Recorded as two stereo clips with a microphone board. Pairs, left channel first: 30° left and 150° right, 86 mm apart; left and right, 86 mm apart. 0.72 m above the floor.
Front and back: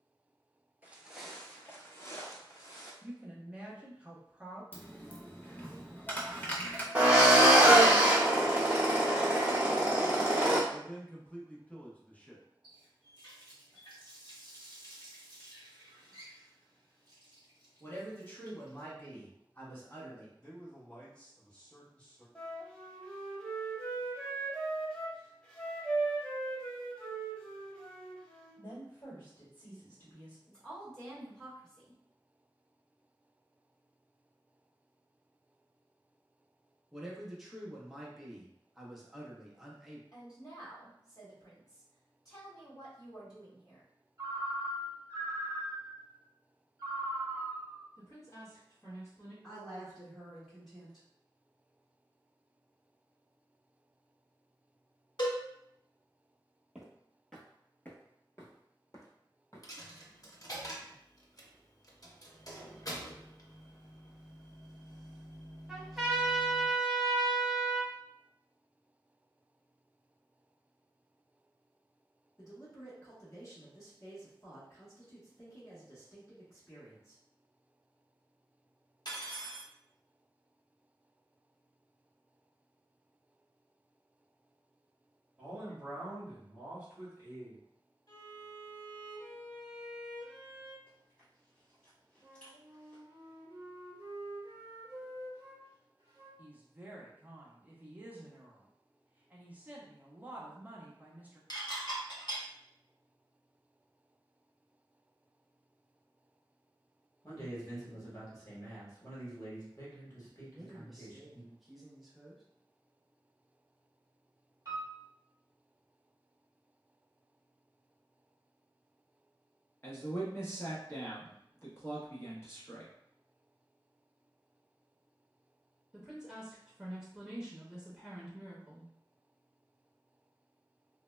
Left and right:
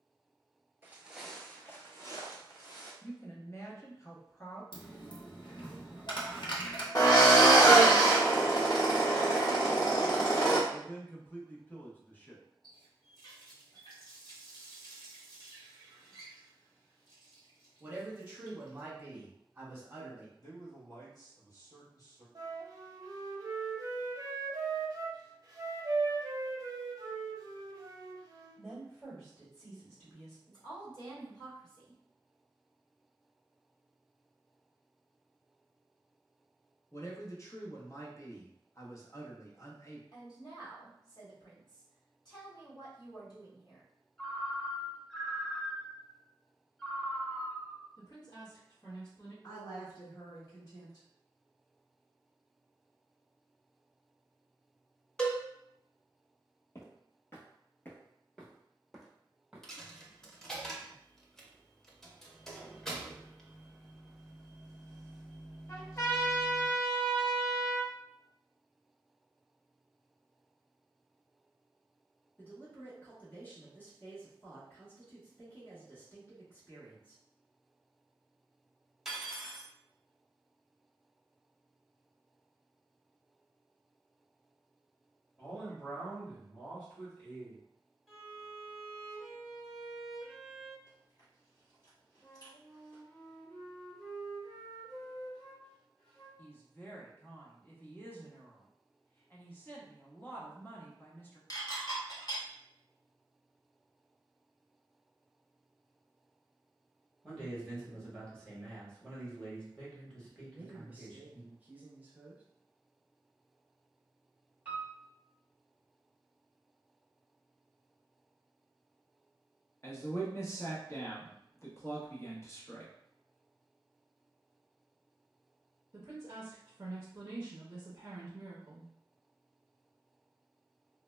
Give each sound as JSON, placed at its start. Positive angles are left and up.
{"t": 0.8, "sound": "footsteps", "azimuth_deg": -110, "distance_m": 0.7}
{"t": 3.0, "sound": "a woman speaking", "azimuth_deg": 135, "distance_m": 0.7}
{"t": 4.7, "sound": "a dropped coin", "azimuth_deg": 95, "distance_m": 0.6}
{"t": 7.0, "sound": "a drill", "azimuth_deg": 135, "distance_m": 0.9}
{"t": 10.7, "sound": "a man speaking", "azimuth_deg": 70, "distance_m": 0.5}
{"t": 12.6, "sound": "a running tap", "azimuth_deg": 65, "distance_m": 1.3}
{"t": 17.8, "sound": "a man speaking", "azimuth_deg": -20, "distance_m": 1.1}
{"t": 20.4, "sound": "a man speaking", "azimuth_deg": 105, "distance_m": 1.2}
{"t": 22.4, "sound": "a flute", "azimuth_deg": -45, "distance_m": 0.6}
{"t": 28.6, "sound": "a woman speaking", "azimuth_deg": 0, "distance_m": 0.9}
{"t": 30.5, "sound": "a woman speaking", "azimuth_deg": 110, "distance_m": 1.1}
{"t": 36.9, "sound": "a man speaking", "azimuth_deg": 125, "distance_m": 0.6}
{"t": 40.1, "sound": "a woman speaking", "azimuth_deg": 70, "distance_m": 1.4}
{"t": 44.2, "sound": "a ringtone", "azimuth_deg": 170, "distance_m": 0.8}
{"t": 48.0, "sound": "a woman speaking", "azimuth_deg": 70, "distance_m": 1.6}
{"t": 49.4, "sound": "a woman speaking", "azimuth_deg": 125, "distance_m": 1.1}
{"t": 55.2, "sound": "a cowbell", "azimuth_deg": 10, "distance_m": 0.7}
{"t": 56.8, "sound": "footsteps", "azimuth_deg": 125, "distance_m": 1.0}
{"t": 59.6, "sound": "a dropped coin", "azimuth_deg": 5, "distance_m": 0.5}
{"t": 65.7, "sound": "a trumpet", "azimuth_deg": 125, "distance_m": 0.7}
{"t": 72.4, "sound": "a man speaking", "azimuth_deg": 40, "distance_m": 0.9}
{"t": 79.0, "sound": "cutlery clinking", "azimuth_deg": -5, "distance_m": 0.6}
{"t": 85.4, "sound": "a man speaking", "azimuth_deg": 155, "distance_m": 1.3}
{"t": 88.1, "sound": "a violin", "azimuth_deg": 0, "distance_m": 0.9}
{"t": 90.9, "sound": "chewing", "azimuth_deg": 105, "distance_m": 1.5}
{"t": 92.2, "sound": "a flute", "azimuth_deg": 165, "distance_m": 1.1}
{"t": 96.4, "sound": "a woman speaking", "azimuth_deg": 145, "distance_m": 0.7}
{"t": 101.5, "sound": "dishes clattering", "azimuth_deg": 55, "distance_m": 0.6}
{"t": 107.2, "sound": "a man speaking", "azimuth_deg": 20, "distance_m": 1.1}
{"t": 110.4, "sound": "a man speaking", "azimuth_deg": -65, "distance_m": 0.7}
{"t": 114.7, "sound": "a piano", "azimuth_deg": -155, "distance_m": 1.1}
{"t": 119.8, "sound": "a man speaking", "azimuth_deg": 65, "distance_m": 0.8}
{"t": 125.9, "sound": "a woman speaking", "azimuth_deg": -70, "distance_m": 0.6}